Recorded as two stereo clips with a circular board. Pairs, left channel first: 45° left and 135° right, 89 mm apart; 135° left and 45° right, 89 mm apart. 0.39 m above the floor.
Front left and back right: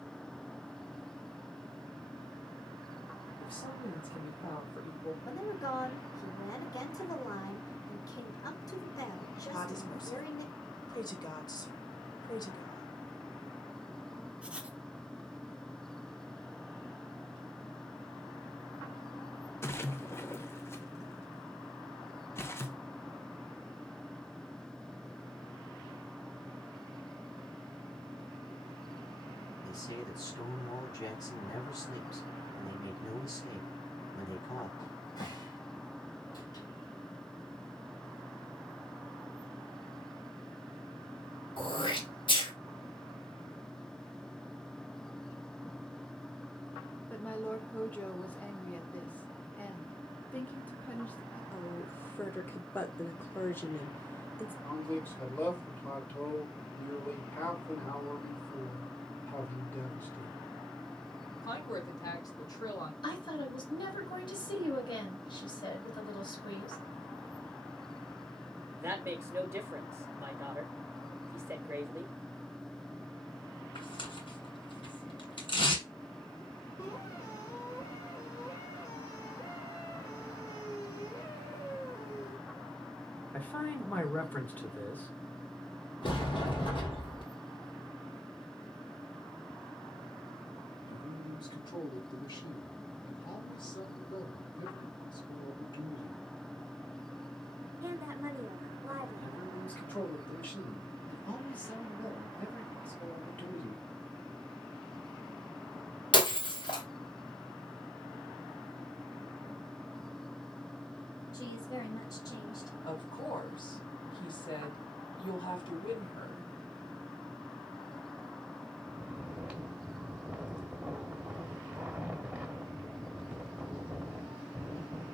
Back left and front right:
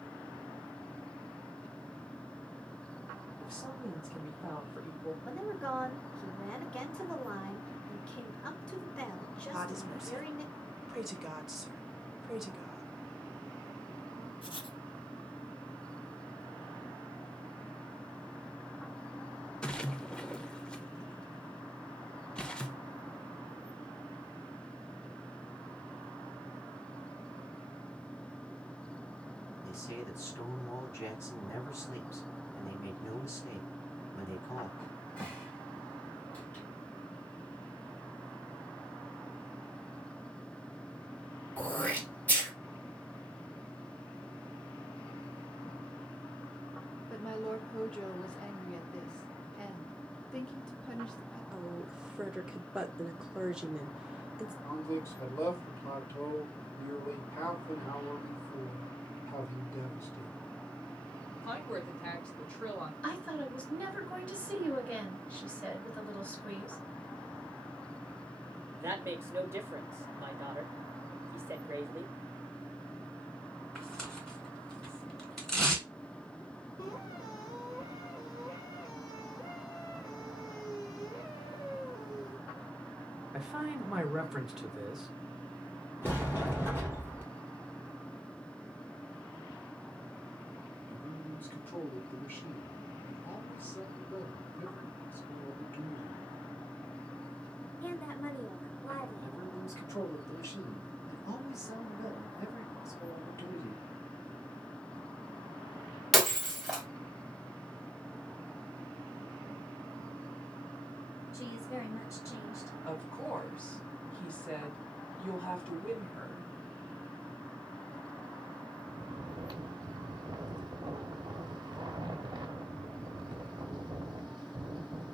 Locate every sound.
3.4 s a woman speaking: 50° left, 2 m
5.2 s a woman speaking: 60° left, 1.1 m
9.5 s a woman speaking: 40° left, 1.2 m
14.4 s writing: 145° left, 0.7 m
19.6 s a splash: 65° left, 0.5 m
29.6 s a man speaking: 75° left, 2.5 m
34.8 s a cupboard door: 65° left, 1.7 m
41.6 s throat clearing: 65° left, 1.9 m
47.1 s a woman speaking: 75° left, 0.8 m
51.5 s a woman speaking: 25° left, 0.8 m
54.6 s a man speaking: 105° left, 1.6 m
61.4 s a woman speaking: 65° left, 1.6 m
63.0 s a woman speaking: 60° left, 2 m
68.8 s a woman speaking: 90° right, 1.0 m
73.8 s tearing paper: 50° left, 1.7 m
76.8 s a squeak: 95° left, 1.8 m
83.3 s a man speaking: 30° left, 1.0 m
86.0 s a sliding door: 70° left, 1.8 m
90.8 s a man speaking: 65° left, 2.5 m
97.8 s a woman speaking: 170° right, 1.0 m
99.2 s a man speaking: 105° left, 1.8 m
106.1 s breaking glass: 45° left, 1.3 m
111.3 s a woman speaking: 85° left, 2.5 m
112.8 s a woman speaking: 60° left, 1.9 m
118.9 s snoring: 65° right, 0.9 m